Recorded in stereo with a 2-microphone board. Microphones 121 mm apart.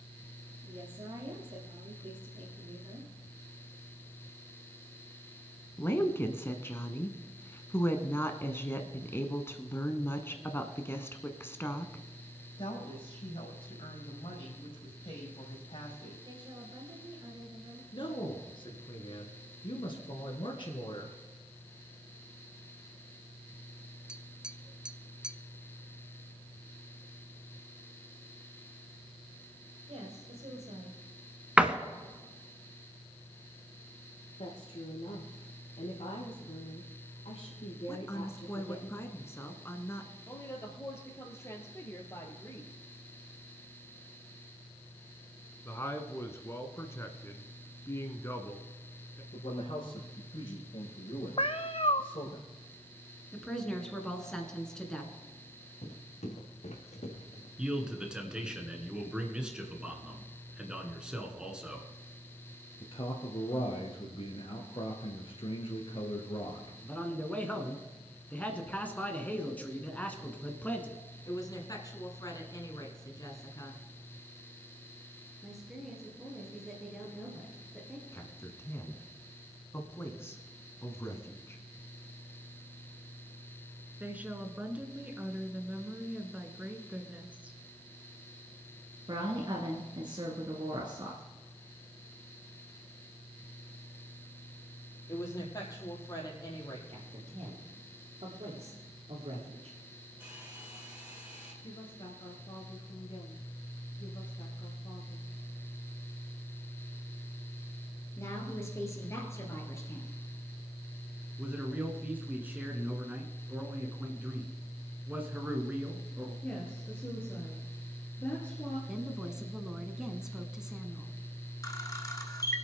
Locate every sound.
0.6 s a woman speaking: 50° right (ahead or behind), 3.5 m
5.8 s a woman speaking: 20° left (ahead or behind), 1.1 m
12.6 s a woman speaking: 50° left (ahead or behind), 5 m
16.2 s a woman speaking: 45° right (ahead or behind), 3 m
17.9 s a man speaking: 45° left (ahead or behind), 2 m
24.1 s tapping: 10° right (ahead or behind), 0.5 m
29.9 s a woman speaking: 70° right (ahead or behind), 4 m
31.6 s a door slam: 10° right (ahead or behind), 0.8 m
34.4 s a woman speaking: 70° left (ahead or behind), 4.5 m
37.9 s a woman speaking: 20° left (ahead or behind), 1.3 m
40.3 s a woman speaking: 25° left (ahead or behind), 3 m
45.6 s a man speaking: 25° left (ahead or behind), 1.2 m
49.3 s a man speaking: 65° left (ahead or behind), 4.5 m
51.4 s a cat meowing: 55° left (ahead or behind), 0.7 m
53.3 s a woman speaking: 5° left (ahead or behind), 2 m
55.8 s footsteps: 80° left, 3 m; by 57.5 s 85° left, 2 m
57.6 s a man speaking: 10° right (ahead or behind), 2 m
62.8 s a man speaking: 55° left (ahead or behind), 2 m
66.8 s a man speaking: 15° left (ahead or behind), 1.5 m
71.2 s a woman speaking: 35° left (ahead or behind), 1.6 m
75.4 s a woman speaking: 5° right (ahead or behind), 2.5 m
78.1 s a man speaking: 20° left (ahead or behind), 1.6 m
84.0 s a woman speaking: 15° right (ahead or behind), 1.5 m
89.1 s a woman speaking: 40° right (ahead or behind), 1.5 m
95.1 s a woman speaking: 35° left (ahead or behind), 4 m
96.9 s a man speaking: 65° right (ahead or behind), 4 m
100.2 s a hair dryer: 20° right (ahead or behind), 4 m
101.6 s a woman speaking: 50° left (ahead or behind), 3 m
108.2 s a woman speaking: 25° left (ahead or behind), 2.5 m
111.4 s a man speaking: 15° right (ahead or behind), 1.6 m
116.4 s a woman speaking: 15° left (ahead or behind), 2.5 m
118.9 s a woman speaking: 5° right (ahead or behind), 1.3 m
121.6 s a camera shutter: 30° left (ahead or behind), 1.3 m